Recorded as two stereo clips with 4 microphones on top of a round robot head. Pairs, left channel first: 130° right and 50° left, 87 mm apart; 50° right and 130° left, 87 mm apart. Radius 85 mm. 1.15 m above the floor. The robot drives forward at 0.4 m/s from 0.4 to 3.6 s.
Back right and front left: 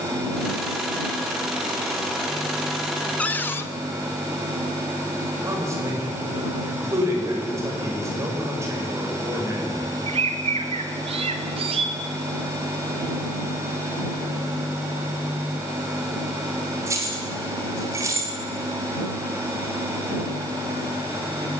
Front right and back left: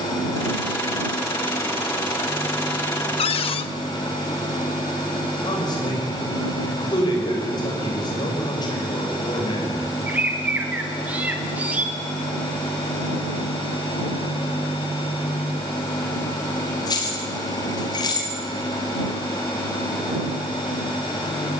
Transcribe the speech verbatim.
Honestly, including that Kentucky is no country for a boy band.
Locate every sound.
3.2 s a cupboard door: 55° right, 0.8 m; by 3.7 s 65° right, 0.7 m
5.4 s a man speaking: 10° right, 5.5 m
10.1 s a bird: 55° left, 1.7 m
16.9 s keys jangling: 10° right, 3.5 m